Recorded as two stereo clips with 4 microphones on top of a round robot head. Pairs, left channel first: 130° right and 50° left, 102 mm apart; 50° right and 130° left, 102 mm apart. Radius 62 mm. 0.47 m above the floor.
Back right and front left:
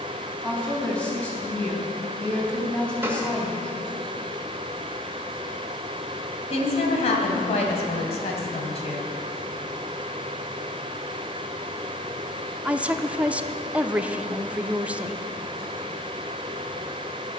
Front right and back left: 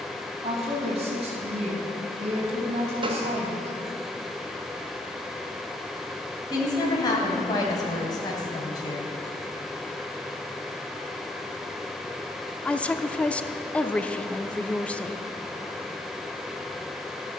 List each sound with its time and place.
0.4 s a woman speaking: 155° left, 4 m
3.0 s a gunshot: 115° left, 2 m
6.5 s a woman speaking: 105° right, 3 m
12.7 s a woman speaking: straight ahead, 0.7 m